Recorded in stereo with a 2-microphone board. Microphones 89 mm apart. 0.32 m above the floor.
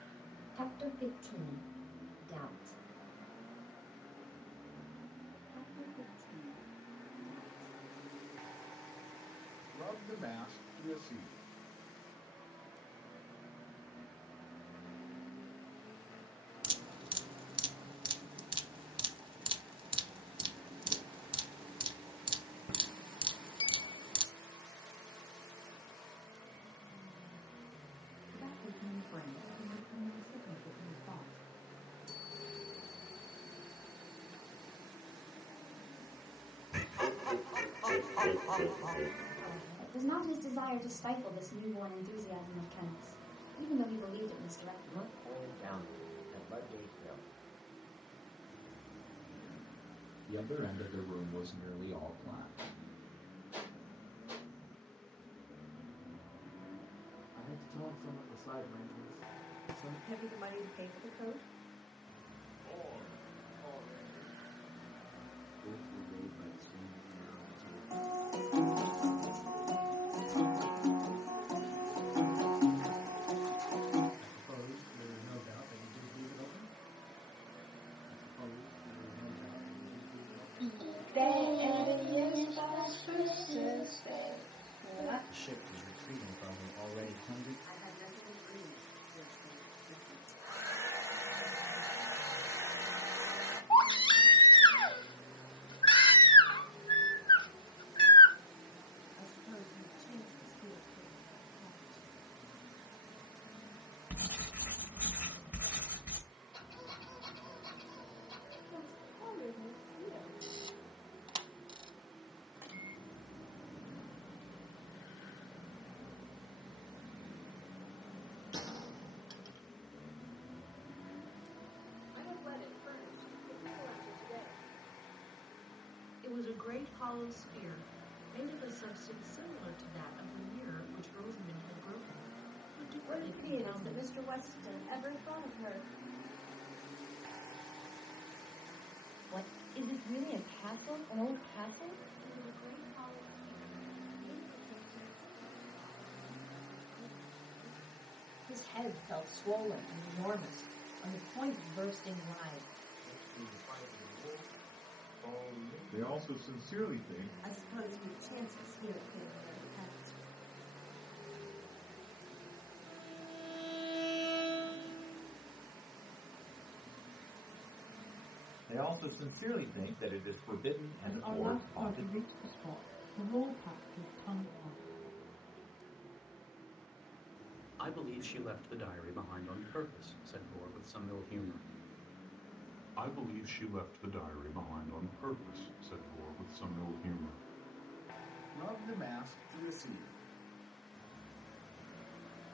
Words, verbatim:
Chapter fifteen. Doubt. Chapter fifteen. Doubt. Rub the mask to receive. It was not his desire to stifle this newborn enthusiasm of Kenneth's, even though he believed it misdirected. Look all down at Ludgate Hill. The other end of the room was nearly all black. I had to talk to someone at the side rentals. So have you the money to pay for the coat? Or, or. Both were made by the same The ship was retreating from him already hundreds. I had nothing to breathe. I suppose you changed the speed of It was a great hollow sphere, made of a substance similar to that of the mirror which Rosamond had broken. What it is that Mister Weston ever thought of her? What, is it really a castle? An old castle? It was a great hollow sphere. His head felt swollen and enormous, on the point of bursting wide. They also sincerely think. I suppose you have chances here at getting another past. They also sincerely think that it is forbidden and the Lord haunted. To reach the spot, the whole path would come on. I believe she left the diary behind on purpose, said Gore with some ill humor. I believe she left the diary behind on purpose, said Gore with some ill humor. Rub the mask to receive.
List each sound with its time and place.
0.6 s a woman speaking: 20° right (ahead or behind), 1.3 m
5.5 s a woman speaking: 40° right (ahead or behind), 3.5 m
9.7 s a man speaking: 20° right (ahead or behind), 1.6 m
16.6 s dripping: 80° right, 0.5 m
23.6 s a bell: 60° left (ahead or behind), 0.5 m
28.3 s a woman speaking: 10° right (ahead or behind), 1.9 m
31.8 s a chime: 10° right (ahead or behind), 3 m
36.7 s laughter: centre (ahead or behind), 1.2 m
39.4 s a woman speaking: 45° right (ahead or behind), 3.5 m
44.8 s a man speaking: 20° right (ahead or behind), 1.0 m
50.3 s a man speaking: 65° right (ahead or behind), 1.9 m
52.6 s a whoosh: 20° right (ahead or behind), 1.5 m
57.4 s a man speaking: 30° left (ahead or behind), 1.0 m
60.0 s a woman speaking: 35° right (ahead or behind), 1.3 m
62.6 s a man speaking: 5° right (ahead or behind), 1.8 m
65.6 s a man speaking: 45° right (ahead or behind), 3 m
67.9 s a guitar: 45° right (ahead or behind), 2 m
74.2 s a man speaking: 50° right (ahead or behind), 3.5 m
78.1 s a man speaking: 55° right (ahead or behind), 3 m
80.6 s singing: 75° right (ahead or behind), 1.1 m
85.3 s a man speaking: centre (ahead or behind), 0.9 m
87.7 s a woman speaking: 45° right (ahead or behind), 3.5 m
90.3 s a hair dryer: 30° right (ahead or behind), 1.4 m
93.7 s a baby crying: 70° left (ahead or behind), 0.5 m
99.2 s a woman speaking: centre (ahead or behind), 1.8 m
104.1 s writing: 20° right (ahead or behind), 0.8 m
106.5 s a squeak: 45° right (ahead or behind), 3 m
108.7 s a woman speaking: 55° right (ahead or behind), 2.5 m
110.4 s a camera shutter: 75° right (ahead or behind), 0.5 m
112.6 s a microwave: 30° right (ahead or behind), 1.1 m
118.5 s a gunshot: 55° right (ahead or behind), 1.2 m
122.1 s a woman speaking: 45° right (ahead or behind), 3.5 m
126.2 s a woman speaking: centre (ahead or behind), 1.5 m
133.1 s a woman speaking: 30° right (ahead or behind), 1.3 m
139.3 s a woman speaking: 15° left (ahead or behind), 1.0 m
142.2 s a woman speaking: 65° right (ahead or behind), 2.0 m
148.5 s a woman speaking: 5° right (ahead or behind), 2 m
153.0 s a man speaking: 25° right (ahead or behind), 1.8 m
155.9 s a man speaking: 55° right (ahead or behind), 3 m
157.4 s a woman speaking: 30° right (ahead or behind), 2.5 m
162.9 s a violin: 60° right (ahead or behind), 1.0 m
168.7 s a man speaking: 35° right (ahead or behind), 1.5 m
171.1 s a woman speaking: 15° right (ahead or behind), 2 m
177.8 s a man speaking: centre (ahead or behind), 0.9 m
183.0 s a man speaking: 15° right (ahead or behind), 1.2 m
188.5 s a man speaking: 35° right (ahead or behind), 1.7 m